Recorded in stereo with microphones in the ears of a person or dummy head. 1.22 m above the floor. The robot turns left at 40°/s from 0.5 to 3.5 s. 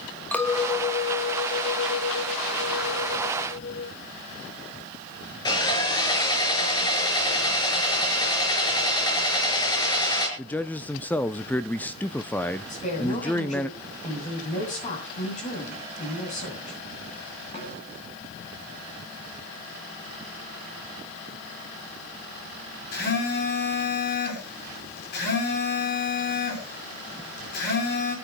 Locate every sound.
0.3 s a clink: 170° left, 1.0 m; by 3.9 s 50° left, 1.0 m
5.5 s sawing: 25° left (ahead or behind), 4 m
10.4 s a man speaking: 10° left (ahead or behind), 0.6 m
12.7 s a woman speaking: 40° left (ahead or behind), 7 m
17.5 s a snare drum: 30° left (ahead or behind), 8 m
22.9 s a phone buzzing: 55° left (ahead or behind), 8.5 m